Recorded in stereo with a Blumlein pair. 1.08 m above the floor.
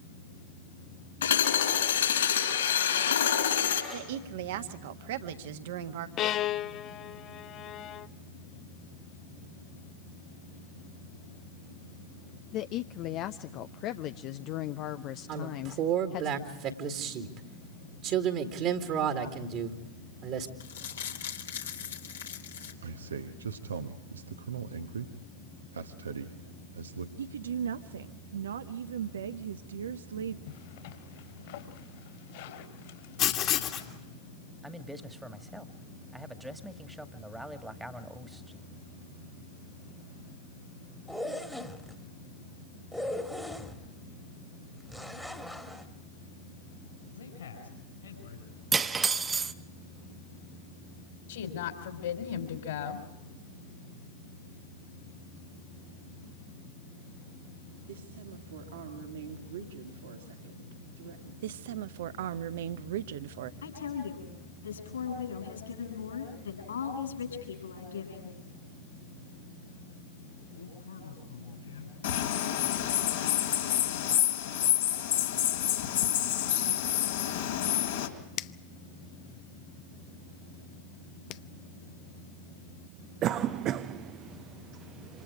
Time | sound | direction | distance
1.2 | hammering | 70° left | 5.5 m
3.9 | a woman speaking | 55° right | 1.4 m
6.2 | a violin | 30° left | 0.6 m
12.5 | a woman speaking | 35° left | 0.5 m
15.3 | a woman speaking | 40° right | 1.9 m
20.6 | crumpling | 70° left | 2.5 m
22.8 | a man speaking | 70° right | 1.0 m
27.2 | a woman speaking | 65° right | 0.7 m
30.5 | a zipper | 55° left | 3.5 m
33.2 | writing | 35° left | 2.0 m
34.6 | a man speaking | 5° right | 1.8 m
41.1 | a zipper | straight ahead | 1.7 m
47.1 | a man speaking | 65° left | 5 m
48.7 | cutlery clinking | 20° right | 0.8 m
51.3 | a woman speaking | 60° left | 3.5 m
57.9 | a woman speaking | 60° right | 2.5 m
61.4 | a woman speaking | 55° right | 0.8 m
63.6 | a woman speaking | 70° left | 7 m
70.5 | a man speaking | 70° left | 6.5 m
72.0 | a bird | 60° left | 2.5 m
78.4 | a finger snap | 35° left | 0.5 m
83.2 | a cough | 35° right | 0.6 m